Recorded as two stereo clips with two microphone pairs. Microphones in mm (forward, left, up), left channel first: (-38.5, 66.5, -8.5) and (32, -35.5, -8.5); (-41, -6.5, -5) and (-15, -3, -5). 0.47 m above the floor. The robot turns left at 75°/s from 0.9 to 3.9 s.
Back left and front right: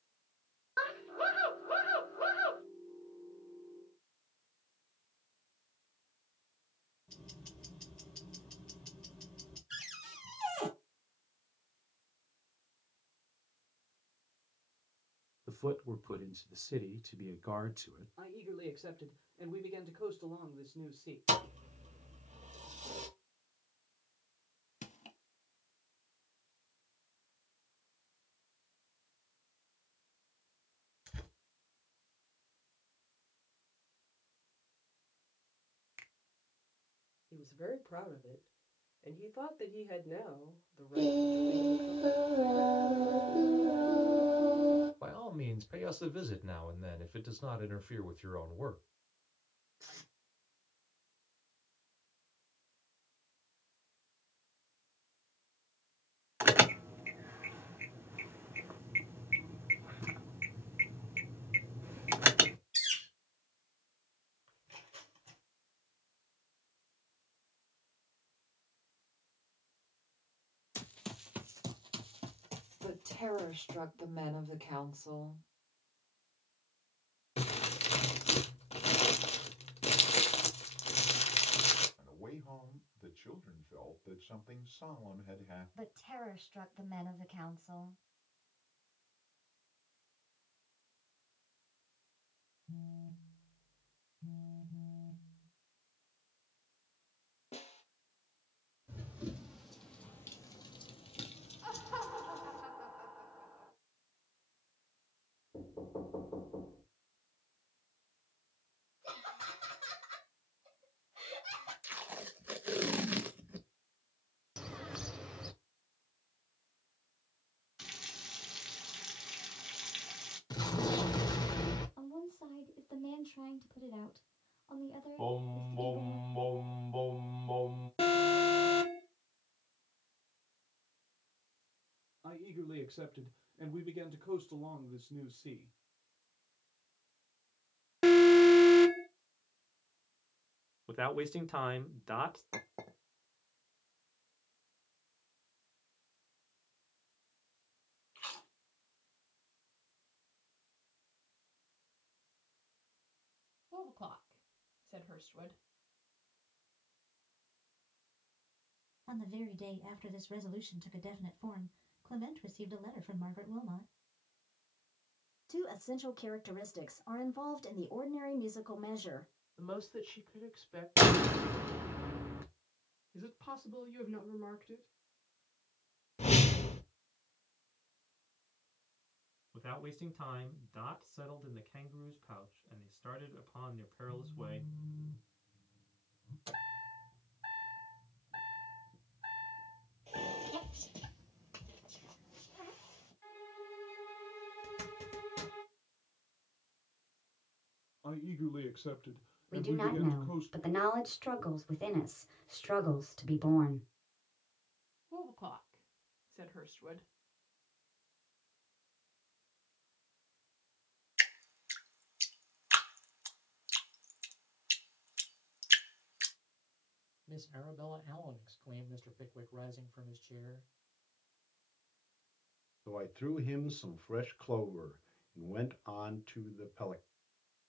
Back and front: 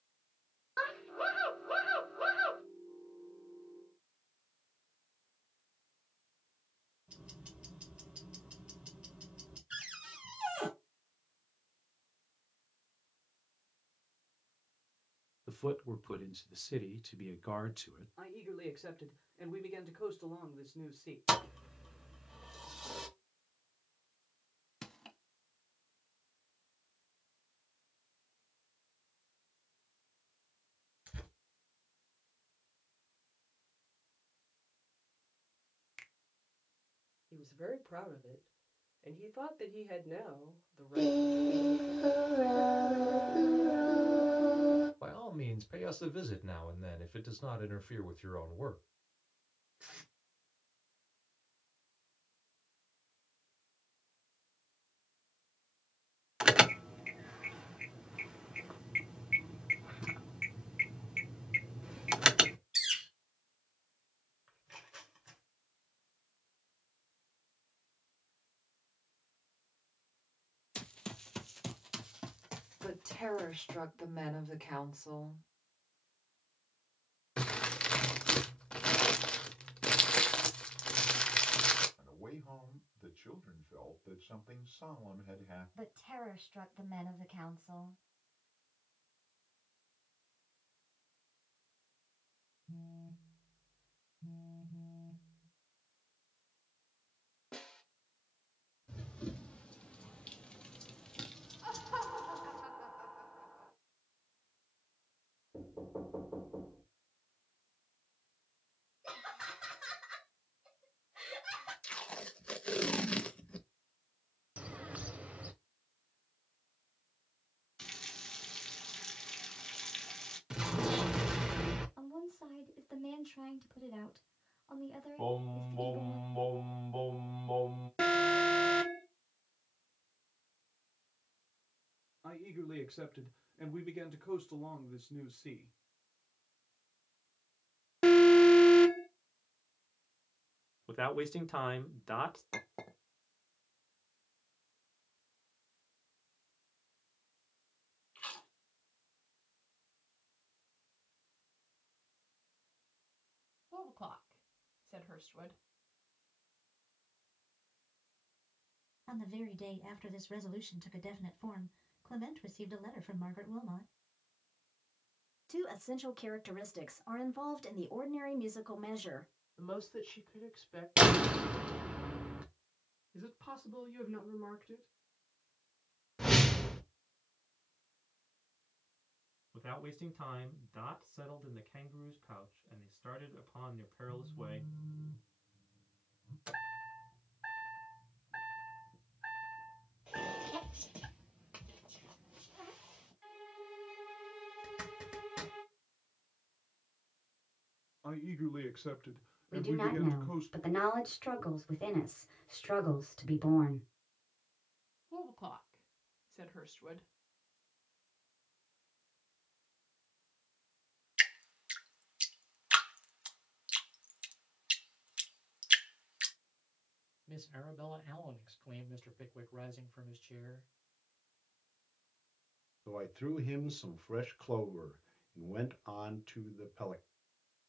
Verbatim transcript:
The foot were put into the city to be a guard to it. I eagerly accepted, and we began to coast along this new sea. He was very proud of it, and he thought that he had now the right to... By all means, pay us a visit now and then if it does not interfere with your own work. But terror struck the men of the council. On the way home, the children felt that something solemn had happened. But terror struck the men of the council. On one side is the man trying to put it out. On the other boom, is the boom, boom, boom, boom. I eagerly accepted, and we began to coast along this new sea. Without wasting time, Dot Twelve o'clock, said Hurstwood. On the very day after this resolution took a definite form, Clement received a letter from Margaret Wilmot. Two essential characteristics are involved in the ordinary musical measure. The most that she could expect... Is it possible you have not remarked it? Without wasting time, Dot settled in the kangaroo's pouch, and they started upon their perilous way. I eagerly accepted. We do we not know, but the knowledge struggles within us, struggles to be born. Twelve o'clock, said Hurstwood. Miss Arabella Allen, exclaimed Mister Pickwick, rising from his chair. So I threw him some fresh clover and went on to the Pelican.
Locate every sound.
0.8 s a scream: 130° right, 1.3 m; by 2.6 s 105° left, 1.3 m
7.1 s ticking: 40° left, 1.4 m
9.7 s a cupboard door: 30° left, 2 m
15.5 s a man speaking: 80° right, 0.7 m
18.2 s a man speaking: 80° right, 1.2 m
21.3 s a thud: 65° right, 0.8 m
24.8 s crushing: 120° left, 0.7 m
31.1 s tearing paper: 25° left, 2 m
36.0 s a finger snap: 110° right, 0.5 m
37.3 s a woman speaking: 60° left, 1.6 m
41.0 s singing: 85° right, 0.9 m
45.0 s a man speaking: 135° right, 1.2 m
49.8 s tape being pulled: straight ahead, 1.6 m
56.4 s an alarm: 5° right, 0.5 m
62.7 s a bird: 55° right, 1.4 m
64.5 s tearing paper: 55° right, 2 m
70.8 s running footsteps: 175° right, 0.6 m; by 73.8 s 30° right, 1.5 m
72.8 s a woman speaking: 40° right, 1.6 m
77.4 s crumpling: 150° left, 0.6 m
82.0 s a man speaking: 35° left, 1.8 m
85.8 s a woman speaking: 25° left, 2 m
92.7 s a phone buzzing: 15° left, 2 m
97.5 s a snare drum: 135° left, 0.8 m
98.9 s running footsteps: 130° right, 1.1 m; by 102.6 s 105° left, 1.2 m
101.6 s laughter: 25° left, 1.5 m
105.5 s knocking: 75° left, 1.2 m
109.0 s laughter: 50° right, 1.8 m
111.8 s tape being pulled: 135° right, 0.5 m
114.6 s a bird: 30° left, 0.5 m
117.8 s a running tap: 140° right, 0.6 m
120.5 s an explosion: 75° left, 0.7 m
122.0 s a woman speaking: 95° left, 1.9 m
125.2 s singing: 25° left, 2 m
128.0 s an alarm: 150° left, 1.1 m
132.2 s a man speaking: 60° right, 1.1 m
138.0 s an alarm: 150° right, 0.5 m
140.9 s a man speaking: 130° right, 0.7 m
142.5 s a clink: 120° right, 0.5 m
148.2 s chewing: 160° right, 0.9 m
153.7 s a woman speaking: 5° right, 1.7 m
159.1 s a woman speaking: 90° right, 1.3 m
165.5 s a woman speaking: 110° left, 1.0 m
169.6 s a woman speaking: 135° right, 1.5 m
171.0 s a door slam: 10° left, 0.7 m
173.1 s a woman speaking: 30° left, 1.2 m
176.2 s a whoosh: 115° left, 0.6 m
179.5 s a man speaking: 30° left, 2.5 m
184.1 s a phone buzzing: 105° left, 1.8 m
186.5 s a chime: 20° right, 0.7 m
190.1 s footsteps: 30° right, 1.5 m; by 193.1 s 60° left, 1.6 m
193.2 s a violin: 70° left, 1.2 m
194.6 s a zipper: 35° right, 1.3 m
198.0 s a man speaking: 135° left, 1.1 m
199.5 s a woman speaking: 150° right, 1.6 m
205.1 s a woman speaking: 100° right, 1.0 m
211.2 s dripping: 10° left, 0.5 m
217.3 s a man speaking: 40° right, 1.3 m
222.9 s a man speaking: 65° left, 0.9 m